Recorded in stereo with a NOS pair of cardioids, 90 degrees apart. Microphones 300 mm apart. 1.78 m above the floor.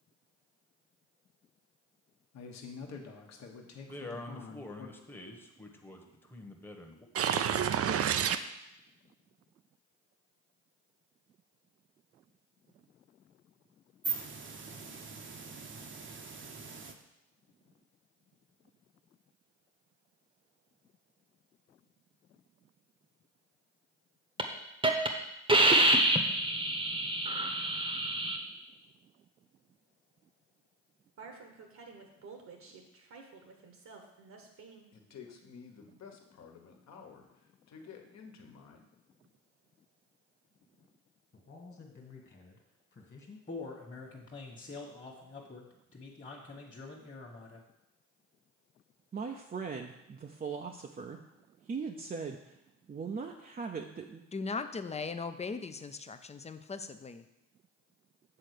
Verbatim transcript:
I have seen other dogs that would take... There on the floor in the space, which was between the bed and... She had trifled with himself, and thus feigning. It takes me the best part of an hour to get into mine. The walls had been repaired. Provision. Four American planes sailed off and upward to meet the oncoming German air armada. My friend, the philosopher, he had said, will not have it that... Do not delay and obey these instructions implicitly.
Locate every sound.
2.3 s a man speaking: 65° left, 1.2 m
3.9 s a man speaking: 5° left, 1.2 m
7.2 s a whoosh: 50° right, 0.5 m
14.0 s a hiss: 40° right, 0.9 m
24.4 s a hiss: 15° right, 1.0 m
31.2 s a woman speaking: 65° right, 1.4 m
34.9 s a man speaking: 60° left, 1.4 m
41.3 s a man speaking: 35° left, 1.9 m
43.5 s a man speaking: 25° left, 1.5 m
49.1 s a man speaking: 30° right, 0.6 m
54.3 s a woman speaking: 20° left, 0.6 m